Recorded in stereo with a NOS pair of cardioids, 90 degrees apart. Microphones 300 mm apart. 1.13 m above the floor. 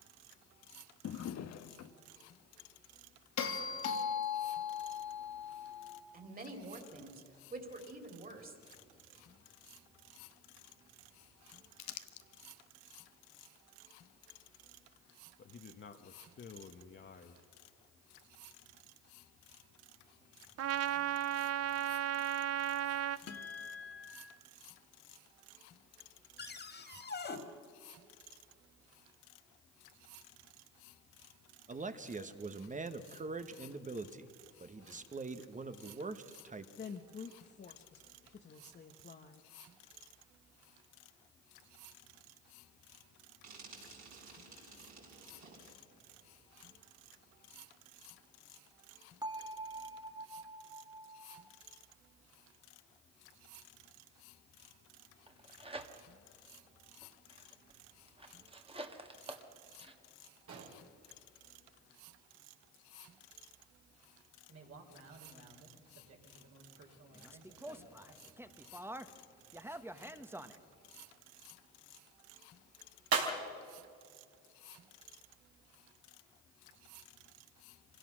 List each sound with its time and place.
1.0 s a drawer: 60° left, 1.2 m
3.4 s a doorbell: 65° left, 2.5 m
6.1 s a woman speaking: 30° right, 3.5 m
11.8 s crumpling: 70° left, 1.0 m
15.4 s a man speaking: 40° left, 1.3 m
20.6 s a trumpet: 55° right, 0.6 m
23.3 s a guitar: 55° left, 1.8 m
26.4 s a cupboard door: 35° left, 2.5 m
31.7 s a man speaking: 25° right, 1.4 m
36.8 s a woman speaking: 35° left, 1.2 m
43.4 s frying: 65° right, 5.5 m
49.2 s a bell: 15° right, 1.6 m
55.3 s tearing paper: 20° right, 1.8 m
60.5 s an explosion: 65° right, 4 m
64.5 s a man speaking: 55° right, 4.5 m
67.1 s a man speaking: 10° right, 1.4 m
73.1 s breaking glass: 55° right, 4 m